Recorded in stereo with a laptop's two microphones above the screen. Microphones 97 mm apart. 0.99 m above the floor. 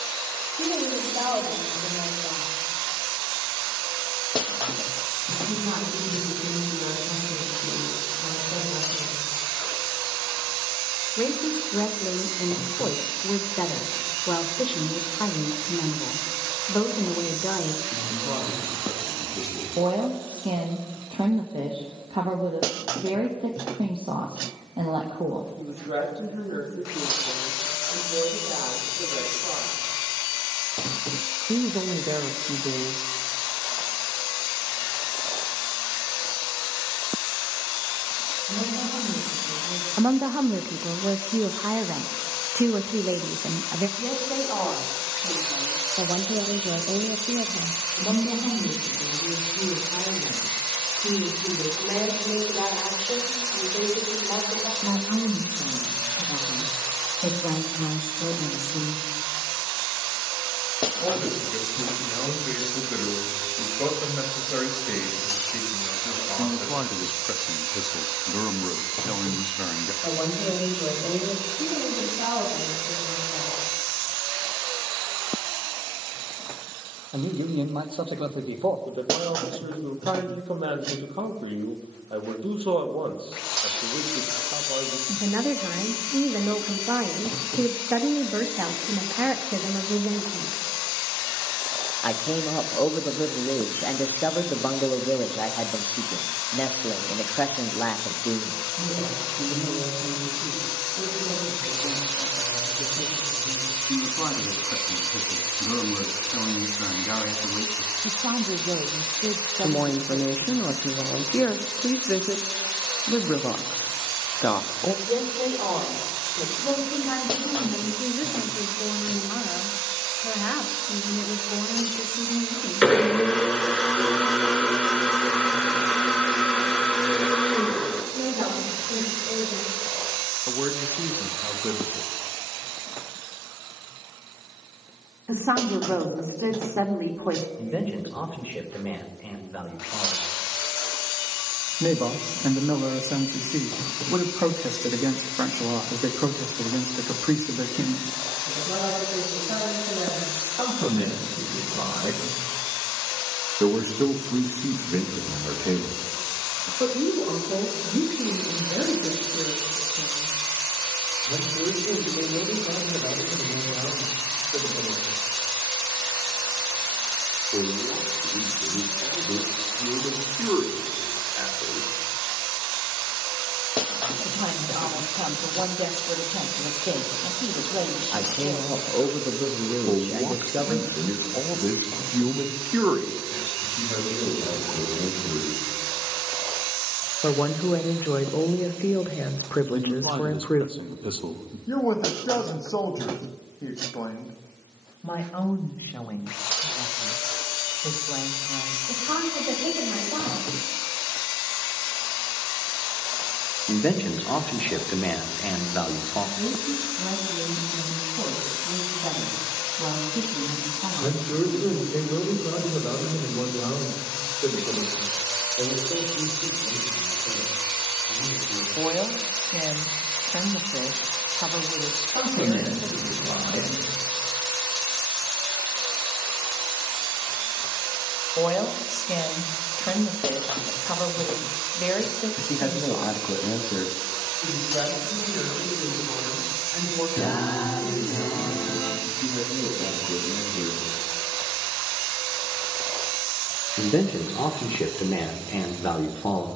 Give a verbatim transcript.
Que nem legal de montar. Explicar tudo isso que não dá Racing directly in sport was better, while fishing was highly commendable, both in the way of diet. Boil, skin, trim the fish, cover with a very thick cream sauce, and let cool. You dress and preserve the seasoning and boil it down with the red sauce. He was only there a few days. Among the humbler people were a few of higher rank, two or three ladies and a very... Yes, they are. For one who had enjoyed only a few of them. Among the humbler people were a few of higher rank, two or three ladies. Management without action and basically market up my own thing. His rank now struggling to see. All this gives Christian elevated the literary with but the necessary stage for speaking of his office. In reply to this pressing epistle, Durham wrote, telling Miss Veringer, I want to enjoy only a few of the thousands of A new union might subsequently be formed. If my officers will kindly command me to conquer you, I will do so at once, after which we can stop arguing. Another time, even though complying, he would suddenly burst out in a paroxysm of resentment. I came up over the little ridge and discovered the bungalow village I had been seeking, nestling in a crescent lap of doom. In reply to this pressing epistle, Durham wrote, telling Miss Berengaria to wait for... She found her road and stood... For more information or to volunteer, please visit LibriVox dot org. Yes, they are. Don't think I didn't know resistance was born on the morrow. Perhaps even it was born in the preceding meeting. A word in season, how good is it? Cassandra Rose stood suddenly poised. Inventions often shift demand and value quality. Naboth and the miller are sent to sea, would have protested against French law as they protested against the caprice of their king. How come in, he replied. There were still three seats vacant on our table. But you, uncle, you seem in very good spirits this morning. I'm Thursday, you may know this time about it in the round, said the publisher. For last reason, Albert human curious, Athos. The time had almost come for one desperate attempt to escape, and he was ready to shoot. I came up over the little ridge and discovered... For what reason is all this human fury? For one who had enjoyed only a field hand's privileges for improvement. You're with a dozen soldiers, he explained. My own showing, he echoed. His blank eyes. The conflict has taken my side. Inventions often shift demand and value quality. Racist regulation was better, while fishing was highly. I'm sure you may well be talking about him in one round, said the publisher. Boil, skin, trim the fish, cover with a very thick Boil, skin, trim the fish, cover with a very thick... She had no adequate answer. She dressed in the nurse's uniform and wore... She had no adequate answer. Inventions often shift demand and value follow.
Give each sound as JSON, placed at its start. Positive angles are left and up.
{"t": 0.6, "sound": "a woman speaking", "side_deg": -35, "distance_m": 6.0}
{"t": 5.3, "sound": "a woman speaking", "side_deg": -70, "distance_m": 8.5}
{"t": 11.2, "sound": "a woman speaking", "side_deg": 10, "distance_m": 1.3}
{"t": 17.9, "sound": "a man speaking", "side_deg": -90, "distance_m": 7.5}
{"t": 19.8, "sound": "a woman speaking", "side_deg": -60, "distance_m": 1.4}
{"t": 25.6, "sound": "a woman speaking", "side_deg": -85, "distance_m": 7.0}
{"t": 31.5, "sound": "a woman speaking", "side_deg": -45, "distance_m": 0.9}
{"t": 38.5, "sound": "a woman speaking", "side_deg": -70, "distance_m": 5.5}
{"t": 40.0, "sound": "a woman speaking", "side_deg": -25, "distance_m": 0.6}
{"t": 44.0, "sound": "a woman speaking", "side_deg": 15, "distance_m": 2.0}
{"t": 46.0, "sound": "a woman speaking", "side_deg": -70, "distance_m": 0.8}
{"t": 48.0, "sound": "a woman speaking", "side_deg": 10, "distance_m": 1.4}
{"t": 51.8, "sound": "a woman speaking", "side_deg": 0, "distance_m": 3.0}
{"t": 54.8, "sound": "a woman speaking", "side_deg": -25, "distance_m": 1.8}
{"t": 61.0, "sound": "a man speaking", "side_deg": 0, "distance_m": 5.0}
{"t": 66.4, "sound": "a man speaking", "side_deg": -5, "distance_m": 0.7}
{"t": 70.0, "sound": "a woman speaking", "side_deg": 10, "distance_m": 1.9}
{"t": 71.6, "sound": "a woman speaking", "side_deg": -65, "distance_m": 6.0}
{"t": 77.1, "sound": "a man speaking", "side_deg": -65, "distance_m": 1.1}
{"t": 78.9, "sound": "a man speaking", "side_deg": -70, "distance_m": 1.3}
{"t": 85.1, "sound": "a woman speaking", "side_deg": -20, "distance_m": 1.3}
{"t": 92.0, "sound": "a man speaking", "side_deg": 15, "distance_m": 0.6}
{"t": 98.8, "sound": "a man speaking", "side_deg": -60, "distance_m": 7.0}
{"t": 103.9, "sound": "a man speaking", "side_deg": 10, "distance_m": 2.0}
{"t": 108.0, "sound": "a woman speaking", "side_deg": -55, "distance_m": 0.5}
{"t": 109.6, "sound": "a woman speaking", "side_deg": 20, "distance_m": 0.5}
{"t": 115.0, "sound": "a woman speaking", "side_deg": -55, "distance_m": 3.5}
{"t": 116.6, "sound": "a woman speaking", "side_deg": 15, "distance_m": 2.5}
{"t": 118.0, "sound": "a woman speaking", "side_deg": 0, "distance_m": 1.3}
{"t": 122.8, "sound": "a blender", "side_deg": 5, "distance_m": 3.0}
{"t": 128.1, "sound": "a woman speaking", "side_deg": -80, "distance_m": 4.5}
{"t": 130.5, "sound": "a man speaking", "side_deg": -20, "distance_m": 0.8}
{"t": 135.3, "sound": "a woman speaking", "side_deg": -30, "distance_m": 2.0}
{"t": 137.6, "sound": "a man speaking", "side_deg": -15, "distance_m": 4.5}
{"t": 141.8, "sound": "a man speaking", "side_deg": -30, "distance_m": 1.4}
{"t": 148.5, "sound": "a man speaking", "side_deg": -80, "distance_m": 7.0}
{"t": 150.3, "sound": "a man speaking", "side_deg": -70, "distance_m": 6.0}
{"t": 153.6, "sound": "a man speaking", "side_deg": -25, "distance_m": 1.0}
{"t": 156.8, "sound": "a woman speaking", "side_deg": -40, "distance_m": 2.0}
{"t": 161.2, "sound": "a man speaking", "side_deg": -45, "distance_m": 2.5}
{"t": 167.5, "sound": "a man speaking", "side_deg": -25, "distance_m": 2.0}
{"t": 174.2, "sound": "a man speaking", "side_deg": -70, "distance_m": 1.8}
{"t": 178.1, "sound": "a man speaking", "side_deg": -15, "distance_m": 0.8}
{"t": 179.9, "sound": "a man speaking", "side_deg": -15, "distance_m": 0.8}
{"t": 183.6, "sound": "a man speaking", "side_deg": -70, "distance_m": 6.0}
{"t": 187.2, "sound": "a woman speaking", "side_deg": 20, "distance_m": 0.9}
{"t": 189.7, "sound": "a man speaking", "side_deg": -70, "distance_m": 0.9}
{"t": 191.7, "sound": "a man speaking", "side_deg": 40, "distance_m": 1.1}
{"t": 195.0, "sound": "a woman speaking", "side_deg": 15, "distance_m": 1.4}
{"t": 198.9, "sound": "a woman speaking", "side_deg": -80, "distance_m": 4.5}
{"t": 203.7, "sound": "a man speaking", "side_deg": 15, "distance_m": 0.9}
{"t": 206.4, "sound": "a woman speaking", "side_deg": -75, "distance_m": 7.0}
{"t": 211.0, "sound": "a man speaking", "side_deg": -5, "distance_m": 2.5}
{"t": 215.6, "sound": "a man speaking", "side_deg": -30, "distance_m": 2.5}
{"t": 218.8, "sound": "a woman speaking", "side_deg": -10, "distance_m": 1.0}
{"t": 221.9, "sound": "a man speaking", "side_deg": -75, "distance_m": 6.5}
{"t": 228.4, "sound": "a woman speaking", "side_deg": 5, "distance_m": 1.8}
{"t": 232.4, "sound": "a man speaking", "side_deg": 20, "distance_m": 1.3}
{"t": 234.4, "sound": "a woman speaking", "side_deg": -35, "distance_m": 6.0}
{"t": 237.2, "sound": "singing", "side_deg": 20, "distance_m": 1.5}
{"t": 239.1, "sound": "a man speaking", "side_deg": -75, "distance_m": 6.0}
{"t": 243.8, "sound": "a man speaking", "side_deg": 25, "distance_m": 0.9}